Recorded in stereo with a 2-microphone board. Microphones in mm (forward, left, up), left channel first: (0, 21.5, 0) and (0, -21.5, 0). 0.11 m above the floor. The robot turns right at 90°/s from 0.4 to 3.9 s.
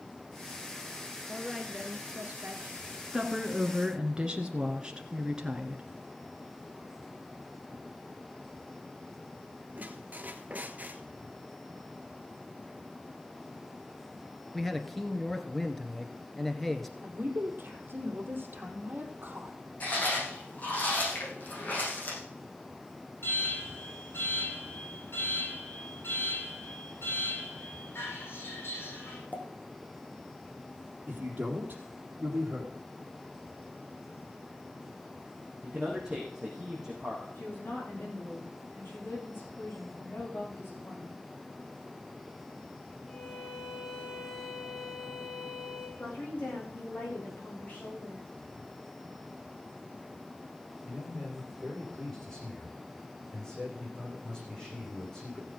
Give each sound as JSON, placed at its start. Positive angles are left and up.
{"t": 1.3, "sound": "a woman speaking", "azimuth_deg": 160, "distance_m": 1.9}
{"t": 3.1, "sound": "a woman speaking", "side_deg": 10, "distance_m": 1.5}
{"t": 9.8, "sound": "a squeak", "side_deg": -40, "distance_m": 1.4}
{"t": 14.5, "sound": "a man speaking", "side_deg": 5, "distance_m": 1.6}
{"t": 17.0, "sound": "a woman speaking", "side_deg": -55, "distance_m": 3.0}
{"t": 19.8, "sound": "chewing", "side_deg": 35, "distance_m": 7.5}
{"t": 21.1, "sound": "a finger snap", "side_deg": 45, "distance_m": 5.5}
{"t": 23.2, "sound": "an alarm", "side_deg": 65, "distance_m": 6.0}
{"t": 29.3, "sound": "a pop", "side_deg": 40, "distance_m": 3.5}
{"t": 31.1, "sound": "a man speaking", "side_deg": -45, "distance_m": 3.5}
{"t": 35.6, "sound": "a man speaking", "side_deg": -15, "distance_m": 4.5}
{"t": 37.4, "sound": "a woman speaking", "side_deg": 55, "distance_m": 9.0}
{"t": 43.1, "sound": "a violin", "side_deg": 0, "distance_m": 4.0}
{"t": 46.0, "sound": "a woman speaking", "side_deg": 35, "distance_m": 7.5}
{"t": 50.8, "sound": "a man speaking", "side_deg": 15, "distance_m": 8.5}